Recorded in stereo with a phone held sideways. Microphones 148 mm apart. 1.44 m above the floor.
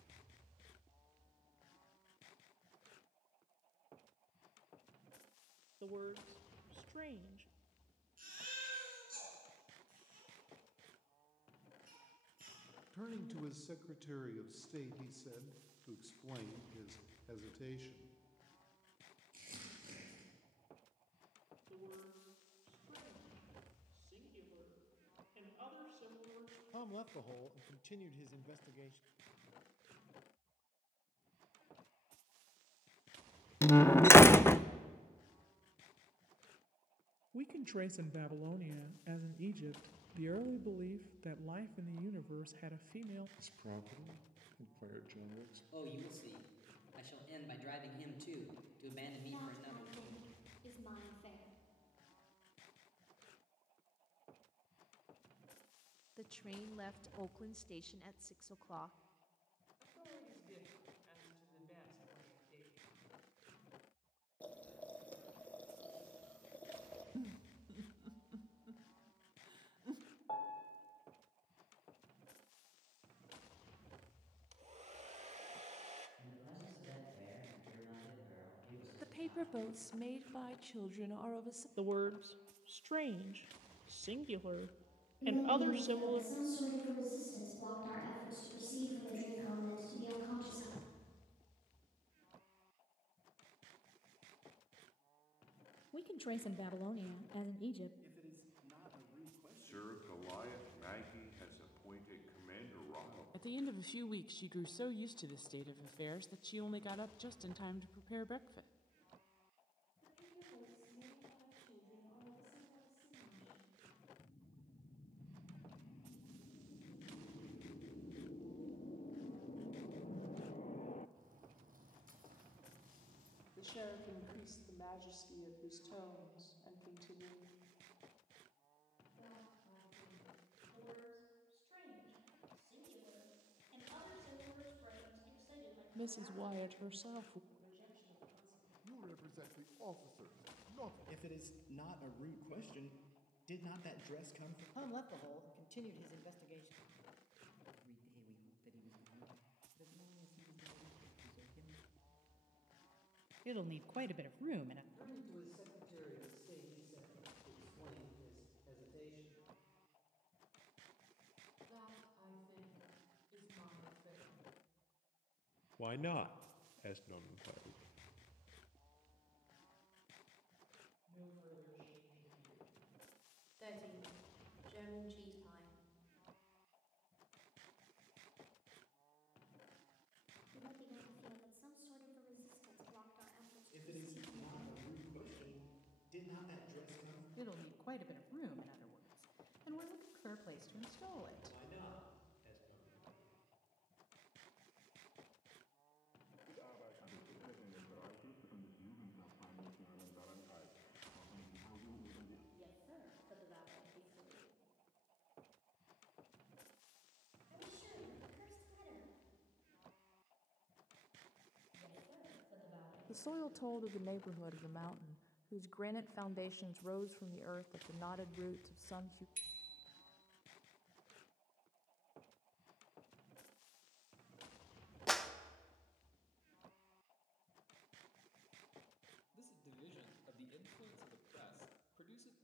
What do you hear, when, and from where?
5.8 s a woman speaking: 55° right (ahead or behind), 0.6 m
8.2 s a baby crying: 75° right (ahead or behind), 8.5 m
12.9 s a man speaking: centre (ahead or behind), 1.3 m
19.3 s crumpling: 70° right (ahead or behind), 9.5 m
21.7 s a woman speaking: 55° right (ahead or behind), 5 m
26.7 s a man speaking: 60° left (ahead or behind), 0.8 m
33.6 s a door slam: 15° left (ahead or behind), 0.5 m
37.3 s a woman speaking: 70° right (ahead or behind), 0.7 m
43.4 s a man speaking: 80° right, 1.4 m
45.7 s a man speaking: 70° left (ahead or behind), 3.5 m
49.3 s a woman speaking: 45° left (ahead or behind), 3.5 m
56.2 s a woman speaking: 5° left (ahead or behind), 0.5 m
59.8 s a woman speaking: 5° left (ahead or behind), 5 m
64.4 s boiling: 10° left (ahead or behind), 1.1 m
67.2 s a giggle: 30° right (ahead or behind), 1.0 m
70.3 s a piano: 40° left (ahead or behind), 2.5 m
74.5 s a hair dryer: 50° right (ahead or behind), 1.5 m
76.2 s a man speaking: 45° right (ahead or behind), 8.5 m
79.0 s a woman speaking: centre (ahead or behind), 0.8 m
81.8 s a woman speaking: 50° right (ahead or behind), 0.6 m
85.2 s a woman speaking: 80° left, 9.5 m
90.8 s a cupboard door: 5° left (ahead or behind), 0.9 m
95.9 s a woman speaking: 40° left (ahead or behind), 1.1 m
98.0 s a man speaking: 15° right (ahead or behind), 3.5 m
99.6 s a man speaking: 20° left (ahead or behind), 3 m
103.3 s a woman speaking: 30° left (ahead or behind), 0.6 m
110.0 s a woman speaking: 50° left (ahead or behind), 5.5 m
114.2 s a whoosh: 55° left (ahead or behind), 0.7 m
121.2 s footsteps: 65° right (ahead or behind), 3.5 m; by 123.5 s 75° right (ahead or behind), 4.5 m
123.6 s a woman speaking: 25° left (ahead or behind), 3 m
129.1 s a woman speaking: 55° left (ahead or behind), 6.5 m
130.7 s a woman speaking: 45° right (ahead or behind), 9 m
135.9 s a woman speaking: 40° right (ahead or behind), 1.0 m
137.5 s a man speaking: 65° right (ahead or behind), 7.5 m
138.8 s a man speaking: 30° right (ahead or behind), 1.2 m
141.1 s a man speaking: 65° left (ahead or behind), 1.8 m
144.8 s a man speaking: 55° left (ahead or behind), 1.8 m
147.7 s a man speaking: 85° right, 3 m
153.4 s a woman speaking: 60° right (ahead or behind), 0.8 m
154.9 s a man speaking: 25° left (ahead or behind), 4.5 m
161.7 s a woman speaking: 30° right (ahead or behind), 6.5 m
165.8 s a man speaking: 70° left (ahead or behind), 0.7 m
171.1 s a woman speaking: 45° right (ahead or behind), 9 m
173.6 s a woman speaking: centre (ahead or behind), 6.5 m
180.5 s a woman speaking: 10° right (ahead or behind), 5 m
183.7 s a man speaking: 65° left (ahead or behind), 5.5 m
187.4 s a woman speaking: 25° left (ahead or behind), 1.7 m
191.5 s a man speaking: 70° left (ahead or behind), 5 m
196.5 s a man speaking: 25° left (ahead or behind), 3 m
202.5 s a woman speaking: 10° right (ahead or behind), 4 m
207.5 s a woman speaking: 60° right (ahead or behind), 6.5 m
211.7 s a woman speaking: 45° right (ahead or behind), 8.5 m
213.1 s a woman speaking: 20° left (ahead or behind), 0.6 m
219.4 s a bicycle bell: 65° right (ahead or behind), 2.5 m
225.1 s a clap: 5° left (ahead or behind), 1.1 m
229.3 s a man speaking: 45° left (ahead or behind), 2 m